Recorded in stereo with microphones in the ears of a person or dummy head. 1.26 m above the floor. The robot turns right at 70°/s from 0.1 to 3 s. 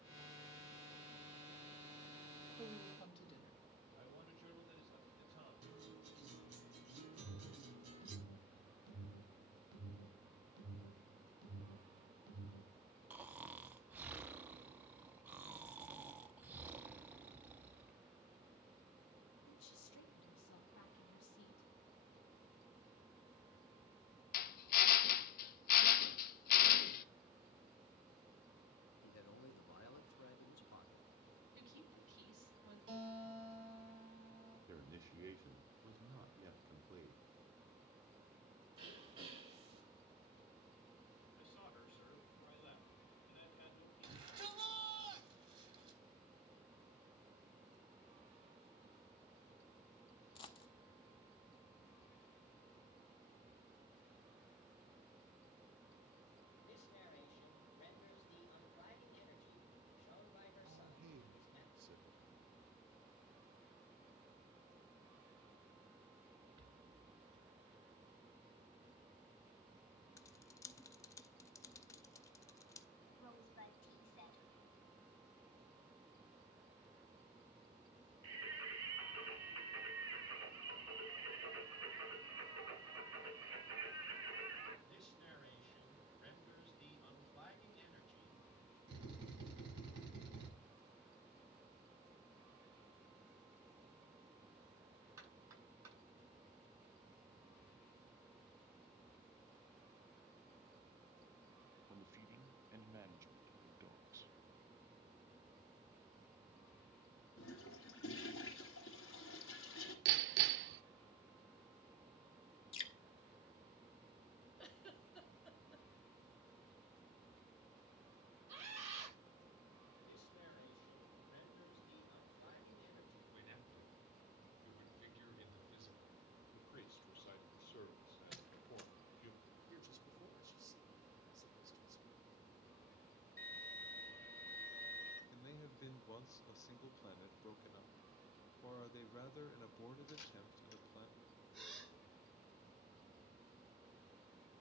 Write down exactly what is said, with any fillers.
Who will you come to dinner? I want a gerbil that is up to the top. She straightened herself back in her seat. He had only the violet thread in his pocket. You keep the peace when... Their initiation was not yet complete. I saw her, sir, before I left, and I've had no peace. Come on! This narration renders the unbridled energy shown by her son. Oh, hey, said Hooker. Rosebud Tea said. This narration renders the unflagging energy. On the feeding and management of dogs. This narration renders the unflagging energy. When active, it would figure in the physical. The priest recited the service as performed by a human. Here just before us, you see, said Mister Smith. It may have been once a single planet broken up, or are they rather an aborted attempt at a planet?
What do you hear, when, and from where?
2.6 s a woman speaking: centre (ahead or behind), 2.5 m; by 3.6 s 30° left (ahead or behind), 2.5 m
4.0 s a man speaking: 30° right (ahead or behind), 5.5 m
5.6 s a guitar: 35° right (ahead or behind), 7.5 m
7.2 s an alarm: 30° right (ahead or behind), 4.5 m
13.1 s snoring: 10° right (ahead or behind), 0.5 m
19.5 s a woman speaking: 65° left (ahead or behind), 1.1 m
24.3 s a drill: 50° left (ahead or behind), 0.7 m
29.0 s a man speaking: 80° left, 0.9 m
31.6 s a woman speaking: 20° right (ahead or behind), 7.5 m
32.9 s a guitar: 30° right (ahead or behind), 5.5 m
34.7 s a man speaking: 15° right (ahead or behind), 0.8 m
38.8 s throat clearing: 30° right (ahead or behind), 2.5 m
41.4 s a man speaking: 50° left (ahead or behind), 1.9 m
44.0 s a shout: 30° right (ahead or behind), 3.5 m
50.4 s a dropped coin: 20° left (ahead or behind), 0.6 m
56.6 s a man speaking: 35° left (ahead or behind), 2.5 m
60.6 s a man speaking: 45° right (ahead or behind), 0.5 m
66.6 s a rattle: 30° right (ahead or behind), 3 m
70.2 s typing on a keyboard: 20° left (ahead or behind), 0.6 m
73.1 s a woman speaking: 75° left (ahead or behind), 3.5 m
78.2 s singing: 20° right (ahead or behind), 6.5 m
84.8 s a man speaking: centre (ahead or behind), 4.5 m
88.9 s a drill: 30° right (ahead or behind), 7 m
95.2 s knocking: 20° right (ahead or behind), 8 m
101.9 s a man speaking: 20° right (ahead or behind), 0.5 m
107.4 s a toilet flushing: 70° left (ahead or behind), 3 m
110.0 s hammering: 55° right (ahead or behind), 0.6 m
112.7 s dripping: 30° left (ahead or behind), 0.7 m
114.6 s a giggle: 5° left (ahead or behind), 2.5 m
118.5 s a scream: 20° right (ahead or behind), 7 m
120.0 s a man speaking: 85° left, 3 m
123.3 s a man speaking: 30° right (ahead or behind), 3 m
126.5 s a man speaking: 55° left (ahead or behind), 1.2 m
128.3 s a squeak: 10° right (ahead or behind), 0.5 m
129.7 s a man speaking: 20° right (ahead or behind), 1.3 m
133.4 s a violin: 15° left (ahead or behind), 2.5 m
135.3 s a man speaking: 20° left (ahead or behind), 0.8 m
140.1 s a camera shutter: 60° left (ahead or behind), 1.8 m
141.5 s a gasp: 5° right (ahead or behind), 5 m